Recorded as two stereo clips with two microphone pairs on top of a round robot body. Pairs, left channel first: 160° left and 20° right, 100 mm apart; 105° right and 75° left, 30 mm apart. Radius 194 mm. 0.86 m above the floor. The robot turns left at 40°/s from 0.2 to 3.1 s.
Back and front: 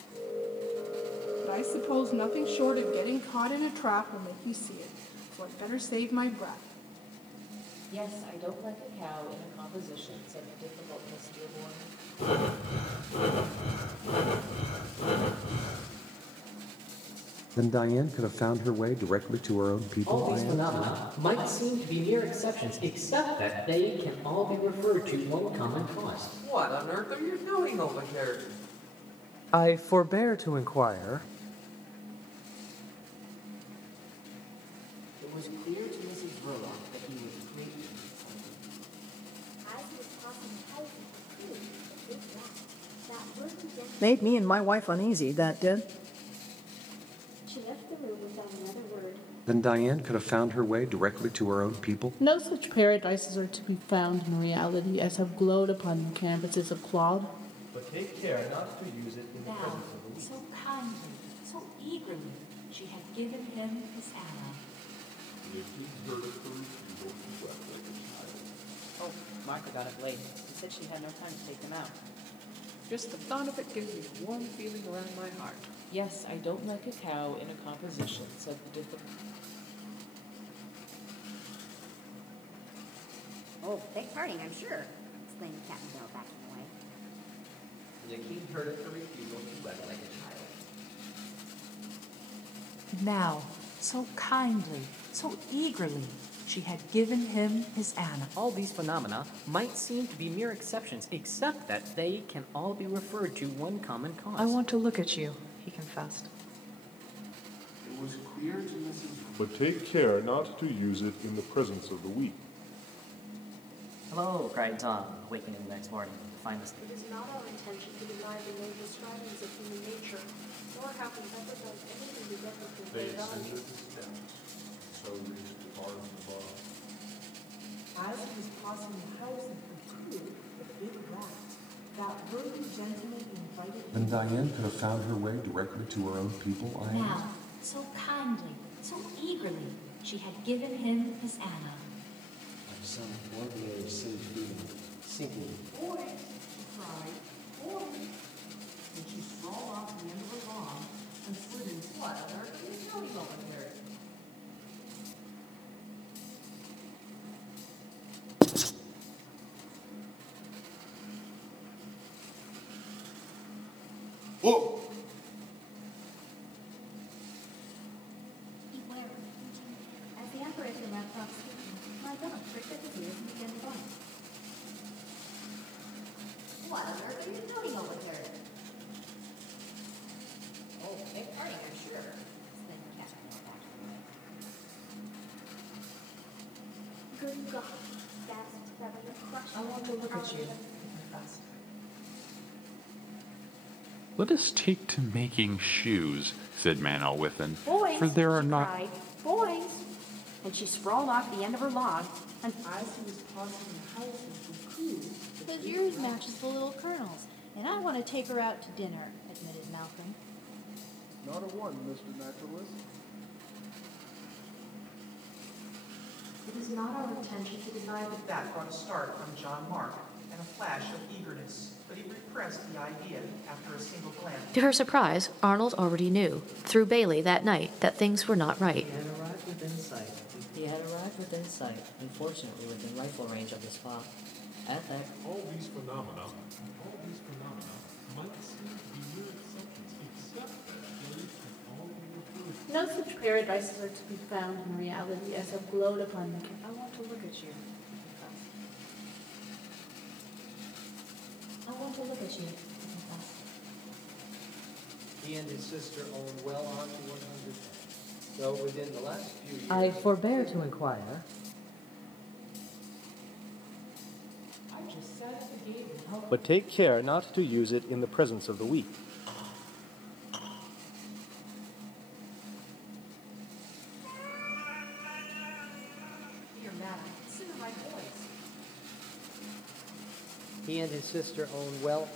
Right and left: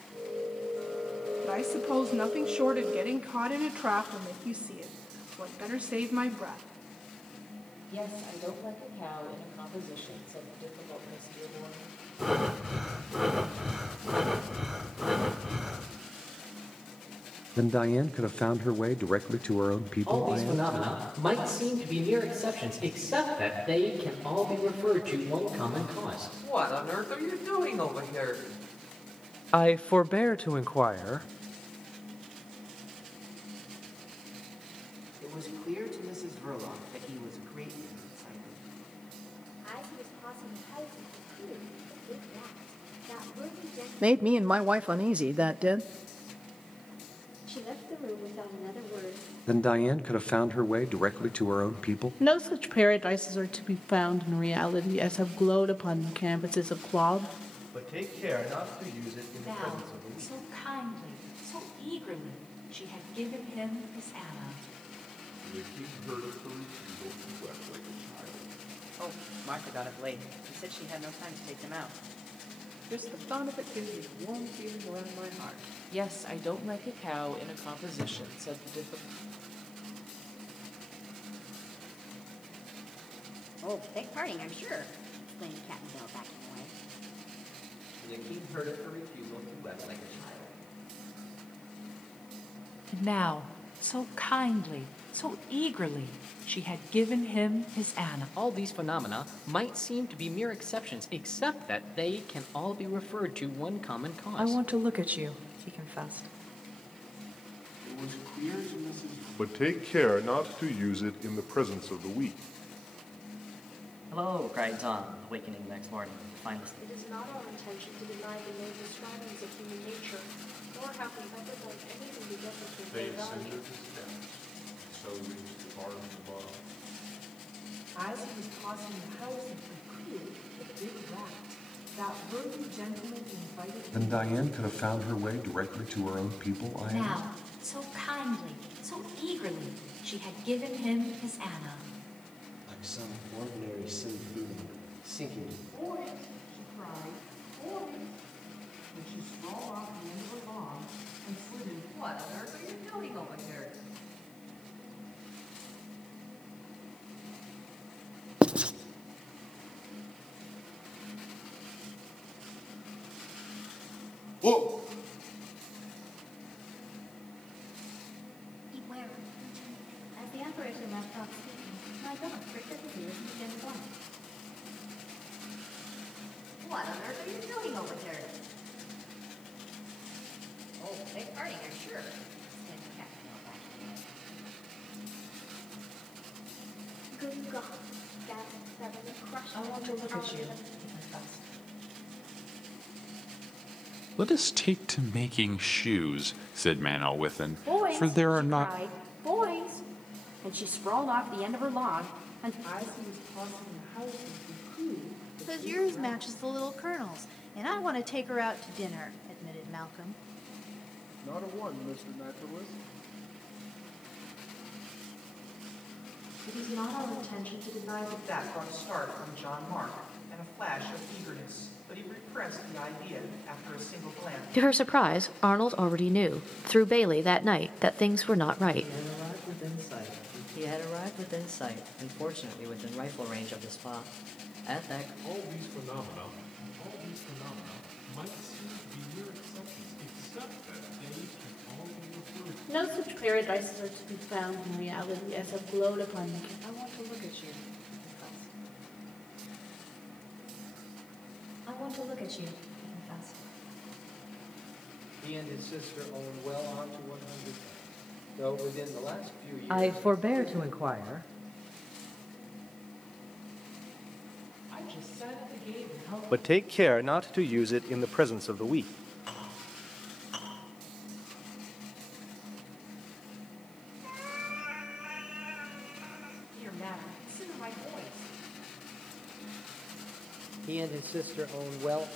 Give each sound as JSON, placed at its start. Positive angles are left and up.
{"t": 1.4, "sound": "a woman speaking", "azimuth_deg": 180, "distance_m": 1.8}
{"t": 7.9, "sound": "a woman speaking", "azimuth_deg": -100, "distance_m": 7.0}
{"t": 12.2, "sound": "breathing", "azimuth_deg": 155, "distance_m": 1.8}
{"t": 17.6, "sound": "a man speaking", "azimuth_deg": -145, "distance_m": 0.7}
{"t": 20.1, "sound": "a man speaking", "azimuth_deg": 160, "distance_m": 4.0}
{"t": 26.4, "sound": "a woman speaking", "azimuth_deg": -140, "distance_m": 4.0}
{"t": 29.5, "sound": "a man speaking", "azimuth_deg": -140, "distance_m": 0.7}
{"t": 35.2, "sound": "a man speaking", "azimuth_deg": 150, "distance_m": 8.5}
{"t": 39.6, "sound": "a woman speaking", "azimuth_deg": -150, "distance_m": 5.0}
{"t": 44.0, "sound": "a woman speaking", "azimuth_deg": 95, "distance_m": 0.7}
{"t": 47.5, "sound": "a woman speaking", "azimuth_deg": -170, "distance_m": 3.5}
{"t": 49.5, "sound": "a man speaking", "azimuth_deg": -90, "distance_m": 1.1}
{"t": 52.2, "sound": "a woman speaking", "azimuth_deg": -160, "distance_m": 0.9}
{"t": 57.7, "sound": "a man speaking", "azimuth_deg": 150, "distance_m": 5.5}
{"t": 59.3, "sound": "a woman speaking", "azimuth_deg": -170, "distance_m": 3.5}
{"t": 65.4, "sound": "a man speaking", "azimuth_deg": 130, "distance_m": 4.0}
{"t": 69.0, "sound": "a man speaking", "azimuth_deg": 130, "distance_m": 2.0}
{"t": 72.9, "sound": "a woman speaking", "azimuth_deg": 70, "distance_m": 2.5}
{"t": 75.9, "sound": "a woman speaking", "azimuth_deg": 175, "distance_m": 1.3}
{"t": 78.0, "sound": "a thud", "azimuth_deg": 165, "distance_m": 1.9}
{"t": 83.6, "sound": "a woman speaking", "azimuth_deg": -75, "distance_m": 1.6}
{"t": 88.0, "sound": "a man speaking", "azimuth_deg": -120, "distance_m": 9.0}
{"t": 92.9, "sound": "a woman speaking", "azimuth_deg": -140, "distance_m": 1.1}
{"t": 98.4, "sound": "a man speaking", "azimuth_deg": -65, "distance_m": 1.3}
{"t": 104.4, "sound": "a woman speaking", "azimuth_deg": 55, "distance_m": 1.3}
{"t": 107.8, "sound": "a man speaking", "azimuth_deg": -125, "distance_m": 7.5}
{"t": 109.4, "sound": "a man speaking", "azimuth_deg": -175, "distance_m": 1.1}
{"t": 114.1, "sound": "a man speaking", "azimuth_deg": 30, "distance_m": 2.0}
{"t": 116.8, "sound": "a woman speaking", "azimuth_deg": -130, "distance_m": 4.0}
{"t": 122.9, "sound": "a man speaking", "azimuth_deg": -155, "distance_m": 7.5}
{"t": 128.0, "sound": "a woman speaking", "azimuth_deg": 140, "distance_m": 7.5}
{"t": 133.9, "sound": "a man speaking", "azimuth_deg": -60, "distance_m": 1.6}
{"t": 136.8, "sound": "a woman speaking", "azimuth_deg": 150, "distance_m": 5.5}
{"t": 142.7, "sound": "a man speaking", "azimuth_deg": 145, "distance_m": 6.0}
{"t": 145.7, "sound": "a woman speaking", "azimuth_deg": -100, "distance_m": 5.5}
{"t": 151.9, "sound": "a woman speaking", "azimuth_deg": -165, "distance_m": 10.0}
{"t": 158.4, "sound": "writing", "azimuth_deg": 55, "distance_m": 0.8}
{"t": 164.4, "sound": "a shout", "azimuth_deg": -90, "distance_m": 1.9}
{"t": 168.7, "sound": "a woman speaking", "azimuth_deg": 135, "distance_m": 6.5}
{"t": 170.2, "sound": "a woman speaking", "azimuth_deg": -135, "distance_m": 7.5}
{"t": 176.6, "sound": "a woman speaking", "azimuth_deg": -175, "distance_m": 9.0}
{"t": 180.8, "sound": "a woman speaking", "azimuth_deg": 175, "distance_m": 6.5}
{"t": 187.1, "sound": "a woman speaking", "azimuth_deg": -145, "distance_m": 4.0}
{"t": 189.5, "sound": "a woman speaking", "azimuth_deg": -140, "distance_m": 6.5}
{"t": 194.2, "sound": "a man speaking", "azimuth_deg": -45, "distance_m": 0.8}
{"t": 197.7, "sound": "a woman speaking", "azimuth_deg": 85, "distance_m": 2.5}
{"t": 202.6, "sound": "a woman speaking", "azimuth_deg": -110, "distance_m": 3.0}
{"t": 205.5, "sound": "a woman speaking", "azimuth_deg": -175, "distance_m": 1.2}
{"t": 211.2, "sound": "a man speaking", "azimuth_deg": -90, "distance_m": 1.7}
{"t": 216.5, "sound": "a woman speaking", "azimuth_deg": -125, "distance_m": 9.5}
{"t": 218.3, "sound": "a man speaking", "azimuth_deg": -120, "distance_m": 5.5}
{"t": 224.5, "sound": "a woman speaking", "azimuth_deg": -95, "distance_m": 0.8}
{"t": 228.8, "sound": "a man speaking", "azimuth_deg": -110, "distance_m": 3.5}
{"t": 230.6, "sound": "a man speaking", "azimuth_deg": -165, "distance_m": 1.4}
{"t": 235.2, "sound": "a man speaking", "azimuth_deg": -110, "distance_m": 4.5}
{"t": 236.8, "sound": "a man speaking", "azimuth_deg": 165, "distance_m": 8.0}
{"t": 242.7, "sound": "a woman speaking", "azimuth_deg": -130, "distance_m": 3.5}
{"t": 246.6, "sound": "a woman speaking", "azimuth_deg": -125, "distance_m": 3.0}
{"t": 251.7, "sound": "a woman speaking", "azimuth_deg": 175, "distance_m": 5.5}
{"t": 255.2, "sound": "a man speaking", "azimuth_deg": -110, "distance_m": 4.0}
{"t": 259.7, "sound": "a man speaking", "azimuth_deg": 120, "distance_m": 1.0}
{"t": 264.7, "sound": "a woman speaking", "azimuth_deg": -175, "distance_m": 9.5}
{"t": 266.3, "sound": "a man speaking", "azimuth_deg": 180, "distance_m": 0.6}
{"t": 269.3, "sound": "a clink", "azimuth_deg": 175, "distance_m": 7.5}
{"t": 274.0, "sound": "a cat meowing", "azimuth_deg": 130, "distance_m": 3.5}
{"t": 276.5, "sound": "a woman speaking", "azimuth_deg": -135, "distance_m": 5.5}
{"t": 280.7, "sound": "a man speaking", "azimuth_deg": 85, "distance_m": 1.1}